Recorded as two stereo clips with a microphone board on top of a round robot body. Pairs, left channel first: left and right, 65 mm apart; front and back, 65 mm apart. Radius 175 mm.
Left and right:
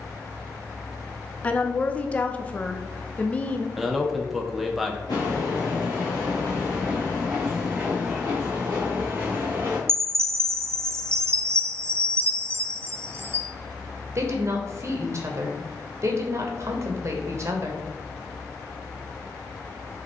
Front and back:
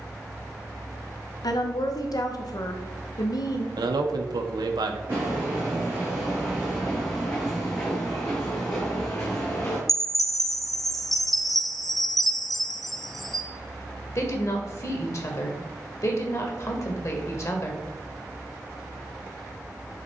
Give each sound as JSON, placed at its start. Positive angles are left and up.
{"t": 1.4, "sound": "a woman speaking", "azimuth_deg": 20, "distance_m": 0.8}
{"t": 3.8, "sound": "a man speaking", "azimuth_deg": 180, "distance_m": 0.8}
{"t": 5.1, "sound": "footsteps", "azimuth_deg": 125, "distance_m": 1.6}
{"t": 9.9, "sound": "a chime", "azimuth_deg": -85, "distance_m": 0.7}
{"t": 14.2, "sound": "a woman speaking", "azimuth_deg": -45, "distance_m": 1.2}